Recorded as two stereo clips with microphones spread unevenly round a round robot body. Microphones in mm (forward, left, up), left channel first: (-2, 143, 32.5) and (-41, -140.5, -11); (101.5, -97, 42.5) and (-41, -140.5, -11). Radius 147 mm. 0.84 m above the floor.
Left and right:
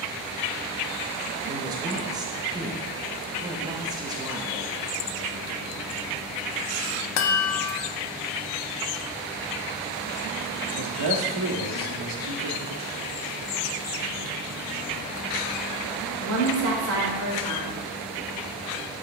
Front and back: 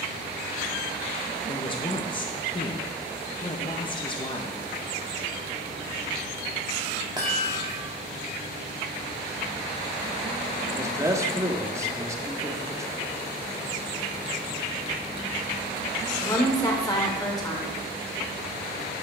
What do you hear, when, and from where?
1.5 s a woman speaking: 50° right, 1.0 m
7.2 s a chime: 120° left, 0.8 m
10.7 s a man speaking: 95° right, 1.3 m
16.2 s a woman speaking: 50° right, 2.5 m